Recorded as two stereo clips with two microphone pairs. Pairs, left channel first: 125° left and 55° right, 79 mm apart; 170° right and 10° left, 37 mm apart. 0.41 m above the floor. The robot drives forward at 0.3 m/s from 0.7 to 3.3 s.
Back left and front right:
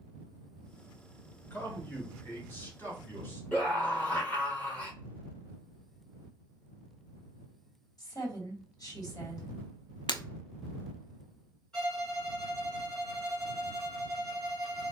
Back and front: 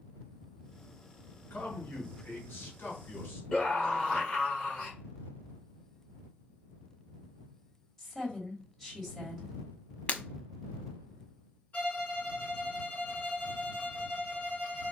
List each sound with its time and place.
1.5 s a man speaking: 170° right, 2 m
3.5 s a scream: 175° left, 1.6 m
8.0 s a woman speaking: 105° left, 1.7 m
10.1 s breaking glass: 135° left, 0.6 m
11.7 s a violin: 160° right, 1.6 m